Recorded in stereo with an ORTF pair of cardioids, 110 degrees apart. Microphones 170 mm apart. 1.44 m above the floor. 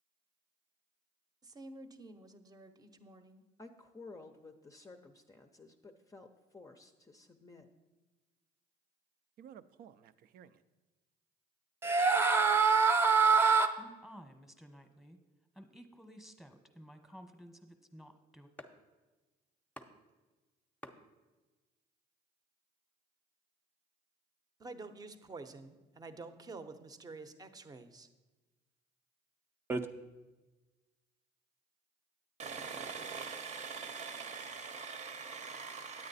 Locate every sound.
1.4 s a woman speaking: 20° right, 0.8 m
3.6 s a woman speaking: 20° left, 0.6 m
9.4 s a man speaking: 60° right, 0.5 m
11.8 s a scream: 15° right, 0.9 m
13.8 s a woman speaking: straight ahead, 1.1 m
18.6 s chopping: 10° left, 0.8 m
24.6 s a man speaking: 25° right, 0.7 m
29.7 s hammering: 15° right, 0.5 m
32.4 s sawing: 45° right, 0.9 m